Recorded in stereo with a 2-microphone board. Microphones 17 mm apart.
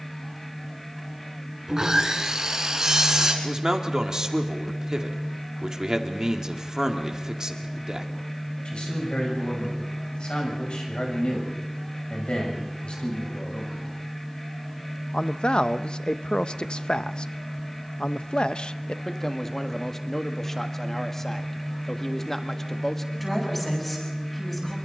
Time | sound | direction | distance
1.7 | sawing | 30° right (ahead or behind) | 3 m
3.4 | a man speaking | 30° right (ahead or behind) | 2 m
8.7 | a man speaking | 70° left (ahead or behind) | 7 m
15.1 | a man speaking | 55° left (ahead or behind) | 0.6 m
19.1 | a man speaking | 25° left (ahead or behind) | 1.7 m
23.1 | a woman speaking | 10° left (ahead or behind) | 9.5 m